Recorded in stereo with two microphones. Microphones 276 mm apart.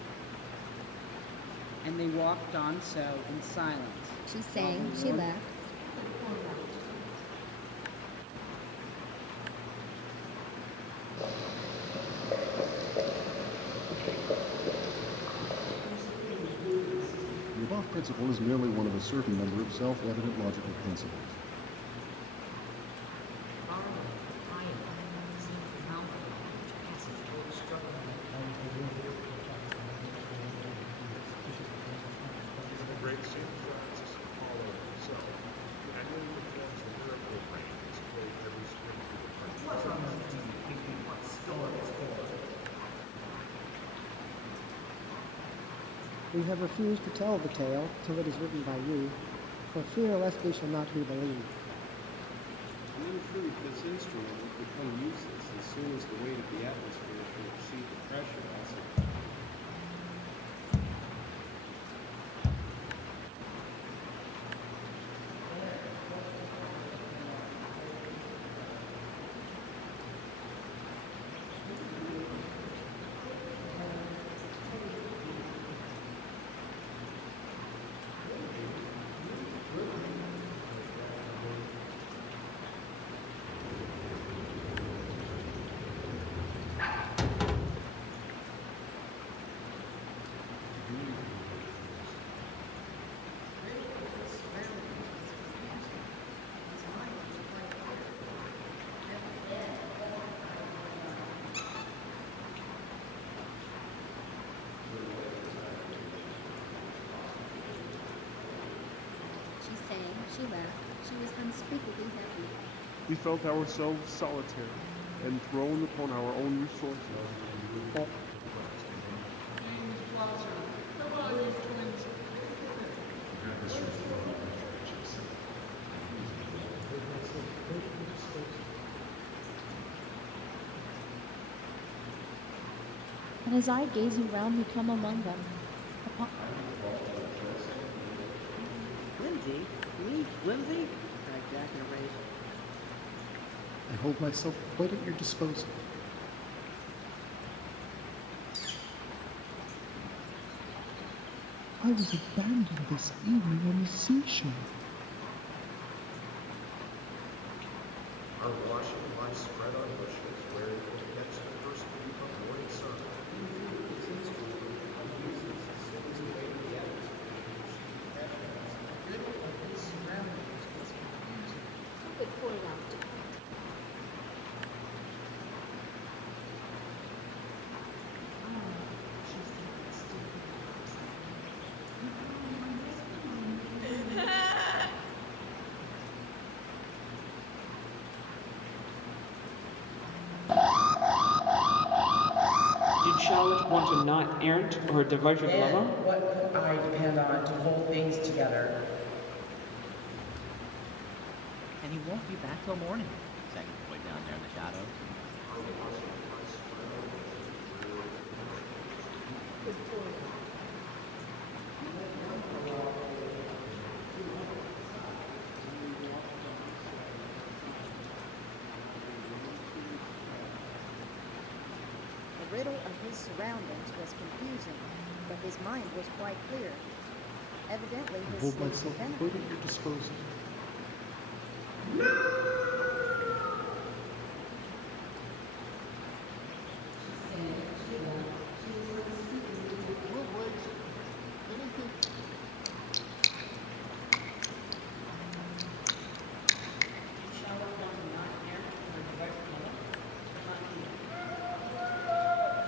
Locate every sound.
1.8 s a woman speaking: 40° left (ahead or behind), 0.8 m
4.3 s a woman speaking: 30° right (ahead or behind), 0.6 m
5.8 s a woman speaking: 15° right (ahead or behind), 5.5 m
11.2 s boiling: 10° left (ahead or behind), 5.5 m
15.8 s a man speaking: 25° left (ahead or behind), 9.5 m
17.6 s a man speaking: 15° right (ahead or behind), 1.1 m
23.7 s a man speaking: 70° left (ahead or behind), 3 m
28.3 s a man speaking: 25° left (ahead or behind), 4 m
32.6 s a man speaking: 65° left (ahead or behind), 1.8 m
39.6 s a man speaking: 75° left (ahead or behind), 6.5 m
46.3 s a man speaking: 15° right (ahead or behind), 0.6 m
52.9 s a man speaking: 35° left (ahead or behind), 1.4 m
59.0 s a thud: 10° left (ahead or behind), 0.9 m
65.5 s a woman speaking: 45° left (ahead or behind), 3.5 m
71.7 s a man speaking: 80° left, 6.5 m
78.2 s a man speaking: 60° left (ahead or behind), 3 m
83.5 s a sliding door: centre (ahead or behind), 0.6 m
86.8 s a dog barking: 5° left (ahead or behind), 4.5 m
90.6 s a man speaking: 50° left (ahead or behind), 4 m
93.5 s a woman speaking: 45° right (ahead or behind), 5 m
99.4 s a woman speaking: 45° left (ahead or behind), 9.5 m
101.5 s a squeak: 20° left (ahead or behind), 2.5 m
104.8 s a man speaking: 15° left (ahead or behind), 9 m
109.6 s a woman speaking: 40° left (ahead or behind), 1.0 m
113.1 s a man speaking: 15° left (ahead or behind), 0.6 m
117.1 s a man speaking: 65° right (ahead or behind), 2.5 m
119.6 s a woman speaking: 55° left (ahead or behind), 3.5 m
121.0 s a man speaking: 60° right (ahead or behind), 3.5 m
123.3 s a man speaking: 60° right (ahead or behind), 7.5 m
126.8 s a man speaking: 20° left (ahead or behind), 3 m
133.5 s a woman speaking: 15° right (ahead or behind), 0.8 m
136.4 s a man speaking: 35° right (ahead or behind), 4.5 m
139.2 s a man speaking: 50° left (ahead or behind), 1.0 m
143.9 s a man speaking: 5° left (ahead or behind), 0.9 m
148.5 s a bird: 60° left (ahead or behind), 3 m
151.8 s a man speaking: 20° right (ahead or behind), 0.5 m
158.4 s a man speaking: 65° left (ahead or behind), 3 m
163.2 s a man speaking: 35° left (ahead or behind), 9.5 m
168.9 s a woman speaking: 35° left (ahead or behind), 3.5 m
172.0 s a woman speaking: 20° left (ahead or behind), 1.7 m
178.4 s a woman speaking: 65° right (ahead or behind), 6 m
183.8 s a gasp: 45° right (ahead or behind), 1.0 m
190.5 s an alarm: 5° right (ahead or behind), 0.6 m
193.0 s a woman speaking: 25° left (ahead or behind), 1.9 m
195.4 s a woman speaking: 40° left (ahead or behind), 4 m
200.1 s a pop: 50° right (ahead or behind), 10 m
201.8 s a man speaking: centre (ahead or behind), 1.0 m
205.4 s a man speaking: 80° left, 6.5 m
209.5 s a woman speaking: 25° right (ahead or behind), 2 m
211.8 s a man speaking: 60° left (ahead or behind), 7 m
215.6 s a woman speaking: 50° left (ahead or behind), 1.7 m
222.4 s a woman speaking: 10° right (ahead or behind), 0.8 m
228.3 s a man speaking: 5° left (ahead or behind), 1.3 m
231.8 s a scream: 55° right (ahead or behind), 6.5 m
237.0 s a woman speaking: 55° right (ahead or behind), 6 m
240.1 s a man speaking: 15° left (ahead or behind), 1.3 m
242.0 s a splash: 10° left (ahead or behind), 0.8 m
247.2 s a woman speaking: 30° left (ahead or behind), 4.5 m
251.1 s a shout: 5° right (ahead or behind), 4.5 m